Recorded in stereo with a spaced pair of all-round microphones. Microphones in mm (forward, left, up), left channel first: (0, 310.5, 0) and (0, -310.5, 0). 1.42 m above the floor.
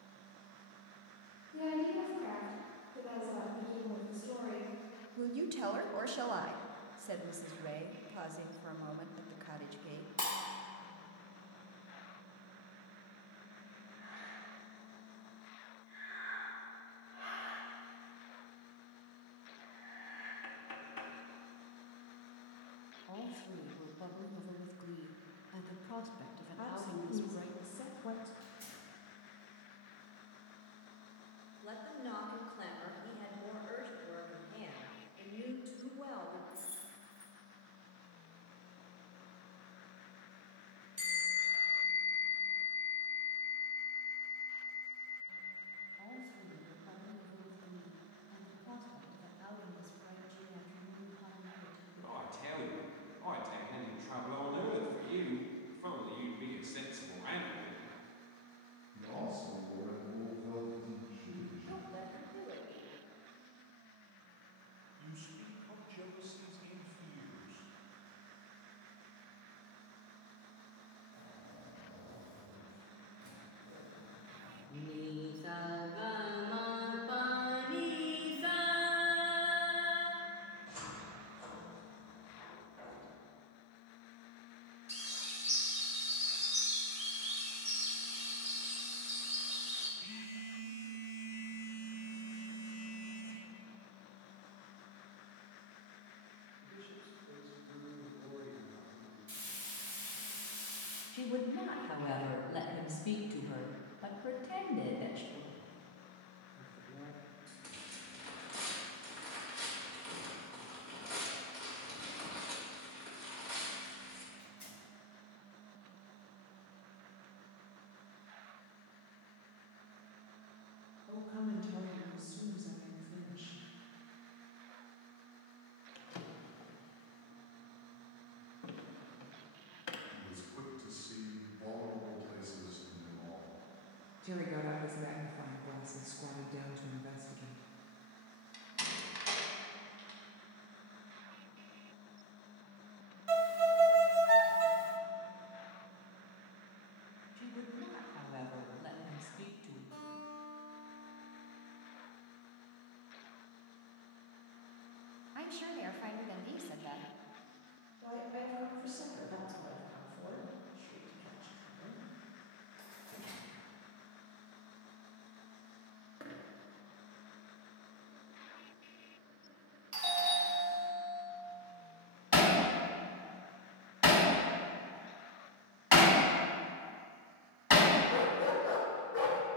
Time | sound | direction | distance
1.5 | a woman speaking | 40° right (ahead or behind) | 3 m
5.2 | a woman speaking | 50° right (ahead or behind) | 0.5 m
10.2 | breaking glass | 15° right (ahead or behind) | 1.3 m
14.0 | breathing | 90° right | 1.4 m
20.4 | knocking | 35° left (ahead or behind) | 0.7 m
23.1 | a woman speaking | 40° left (ahead or behind) | 0.6 m
26.6 | a woman speaking | 55° left (ahead or behind) | 0.6 m
28.4 | tearing paper | 50° right (ahead or behind) | 3 m
31.6 | a woman speaking | 65° left (ahead or behind) | 1.1 m
36.5 | keys jangling | centre (ahead or behind) | 1.8 m
41.0 | a bell | 40° right (ahead or behind) | 3 m
46.0 | a woman speaking | 40° left (ahead or behind) | 1.1 m
52.0 | a man speaking | 35° right (ahead or behind) | 1.3 m
58.9 | a man speaking | 35° right (ahead or behind) | 2.5 m
61.6 | a woman speaking | 80° right | 1.3 m
65.0 | a man speaking | 65° right (ahead or behind) | 1.0 m
71.1 | a zipper | 65° right (ahead or behind) | 2.5 m
74.7 | singing | 10° right (ahead or behind) | 1.1 m
80.7 | a cupboard door | 70° right (ahead or behind) | 2.0 m
84.9 | a bird | 10° right (ahead or behind) | 1.1 m
90.0 | a phone buzzing | 50° left (ahead or behind) | 0.8 m
96.6 | a man speaking | 70° right (ahead or behind) | 2.5 m
99.3 | frying | 35° right (ahead or behind) | 2.5 m
101.1 | a woman speaking | 50° left (ahead or behind) | 0.7 m
105.3 | a man speaking | centre (ahead or behind) | 1.1 m
107.5 | tearing paper | 45° right (ahead or behind) | 1.7 m
114.4 | tearing paper | 40° right (ahead or behind) | 1.6 m
121.1 | a woman speaking | 45° right (ahead or behind) | 1.9 m
126.0 | a drawer | 45° left (ahead or behind) | 0.6 m
130.1 | a man speaking | 65° right (ahead or behind) | 2 m
134.2 | a woman speaking | 20° right (ahead or behind) | 0.6 m
138.5 | a door slam | 40° right (ahead or behind) | 0.8 m
143.3 | a violin | 70° right (ahead or behind) | 0.5 m
147.4 | a woman speaking | 40° left (ahead or behind) | 1.1 m
149.9 | a guitar | 65° right (ahead or behind) | 1.8 m
155.3 | a woman speaking | 40° right (ahead or behind) | 0.6 m
158.0 | a woman speaking | 90° right | 1.6 m
162.8 | writing | 70° right (ahead or behind) | 2.0 m
166.2 | a dropped coin | 20° right (ahead or behind) | 0.8 m
169.9 | a doorbell | 80° right | 1.1 m
172.3 | hammering | 30° left (ahead or behind) | 1.4 m
178.1 | a dog barking | 35° left (ahead or behind) | 1.3 m